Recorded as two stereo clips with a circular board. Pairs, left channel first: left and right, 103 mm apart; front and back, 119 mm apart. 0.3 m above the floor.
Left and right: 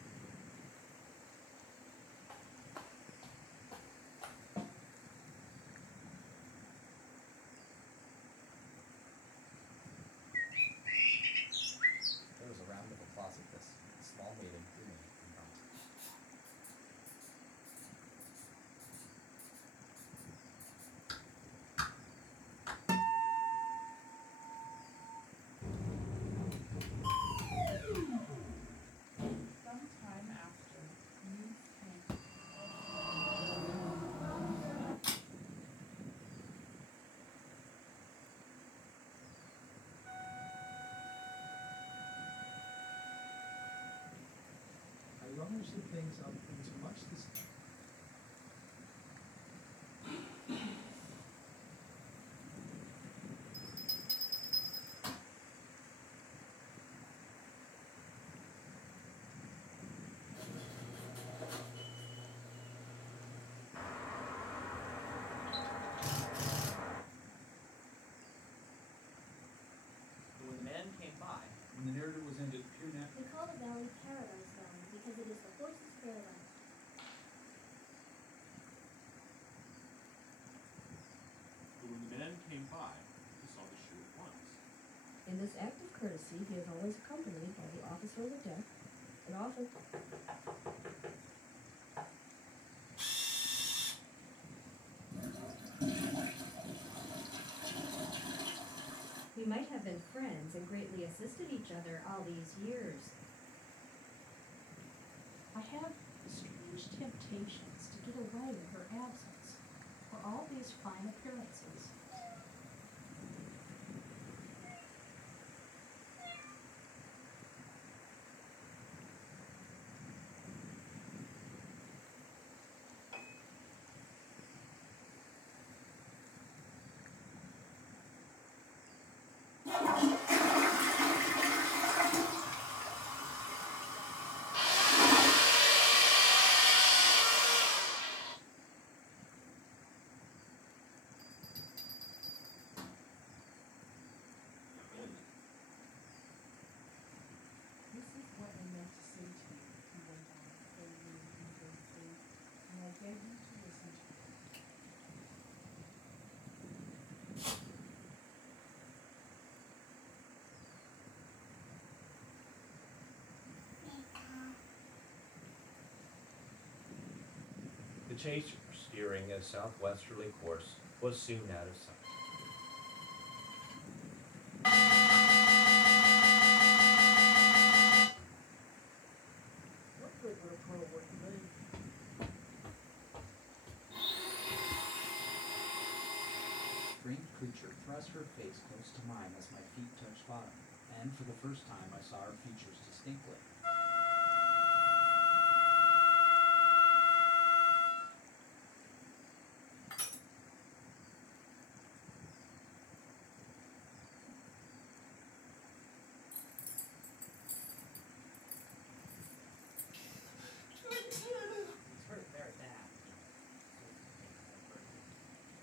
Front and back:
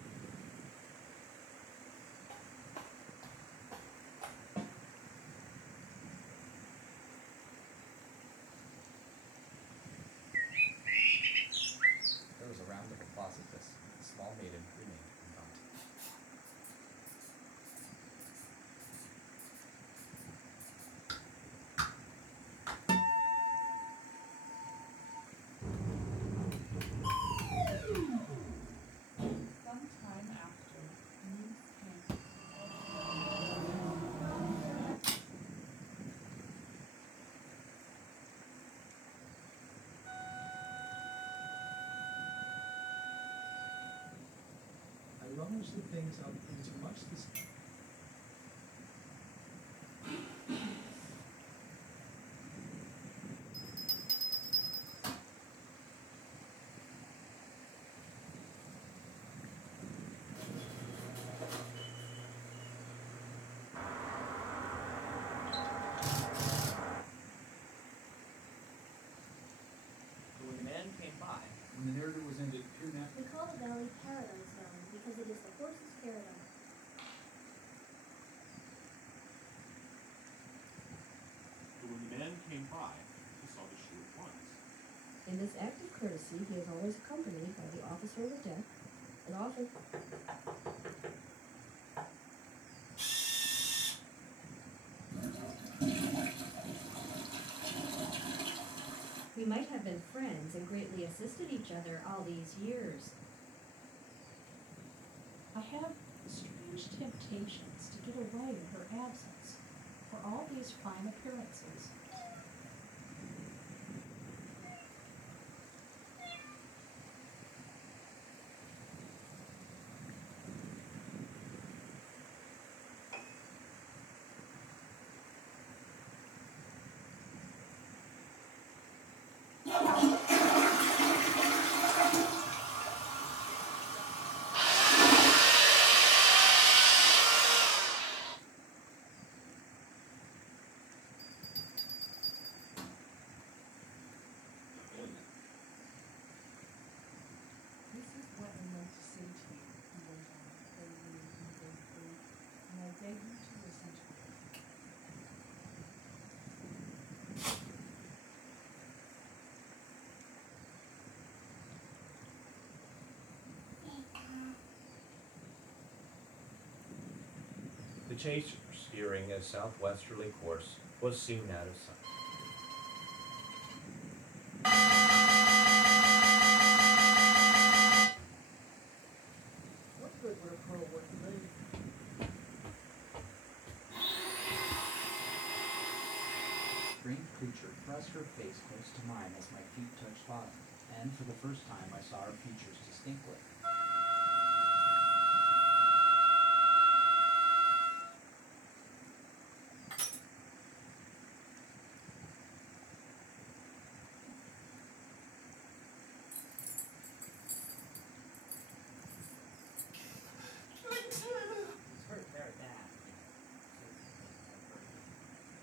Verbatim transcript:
There was a round of applause at this small maiden creming in front. Sometime after, news came. I rummaged the things up into much this. When the man came by, when the narrative was ended, pure nat- We call the valley Paradise Valley because it is the horse's paradise. But when the man came by, he saw the shoe at once. In this act of courtesy, he is always accompanied by the officer of the deck, and often... We might have been friends and greatly assisted each other all these years. I have strange temptations to get away in her absence for all these fine appearances. This is what I meant to say to you, he went on, thoroughly and faithfully, and I beg you to listen to me. The chaser, steering a southwesterly course, was soon out of sight. What good would a pearl worth living? Strange creature thrust her face close to mine as my feet touched bottom, and for the first time I saw her features distinctly.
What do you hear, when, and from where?
2.3 s footsteps: 10° right, 1.3 m; by 4.4 s 130° left, 1.5 m
4.6 s a snare drum: 120° left, 1.4 m
10.3 s a bird: 120° left, 0.5 m
12.4 s a man speaking: 100° right, 1.0 m
15.7 s writing: 115° left, 2.5 m
21.1 s a clap: 115° left, 2.5 m
22.9 s a guitar: 40° right, 0.5 m
25.6 s a bell: 75° left, 1.0 m
27.0 s crushing: 150° left, 2.5 m
29.6 s a woman speaking: 20° right, 2 m
32.1 s a phone ringing: 155° left, 1.6 m
35.0 s a camera shutter: 130° left, 1.1 m
40.0 s a flute: 5° right, 1.2 m
45.2 s a man speaking: 130° left, 2.5 m
47.4 s a clink: 105° right, 0.9 m
50.0 s throat clearing: 105° left, 1.9 m
53.5 s a bell: 30° right, 1.8 m
60.3 s a squeak: 120° left, 1.6 m
63.8 s a doorbell: 145° left, 1.6 m
66.0 s a drill: 155° right, 0.9 m
70.4 s a man speaking: 25° left, 0.9 m
71.7 s a man speaking: 20° right, 1.2 m
73.2 s a woman speaking: 60° right, 0.9 m
77.0 s a dropped coin: 140° left, 1.2 m
81.8 s a man speaking: 120° left, 2 m
85.3 s a woman speaking: 140° left, 1.2 m
89.8 s knocking: 130° right, 0.9 m
93.0 s a drill: 10° right, 1.2 m
95.1 s a toilet flushing: 130° right, 0.7 m
99.3 s a woman speaking: 150° left, 2.5 m
105.5 s a woman speaking: 150° left, 2 m
112.1 s a cat meowing: 30° right, 0.8 m
123.1 s a piano: 55° right, 0.7 m
129.7 s a toilet flushing: 25° right, 1.0 m
134.5 s a drill: 130° left, 2 m
141.2 s a bell: 40° right, 1.3 m
144.7 s a cough: 145° left, 2.5 m
147.9 s a woman speaking: 100° left, 2 m
154.5 s a finger snap: 105° left, 1.8 m
157.4 s a whoosh: 90° right, 1.1 m
163.6 s a child speaking: 145° left, 1.4 m
168.1 s a man speaking: 145° right, 1.0 m
172.0 s a violin: 115° left, 1.8 m
174.6 s an alarm: 135° left, 2 m
178.2 s a drawer: 125° right, 0.7 m
180.0 s a man speaking: 50° left, 0.9 m
181.7 s footsteps: 145° left, 0.7 m; by 184.9 s 130° left, 2 m
183.9 s a blender: 70° right, 1.2 m
187.0 s a man speaking: 125° left, 1.8 m
193.6 s a flute: 135° left, 1.1 m
199.9 s crushing: 145° left, 1.8 m
204.2 s a whoosh: 135° right, 0.8 m
206.3 s keys jangling: 45° left, 0.6 m
209.9 s a sneeze: 115° left, 2.5 m
211.8 s a man speaking: 10° left, 1.4 m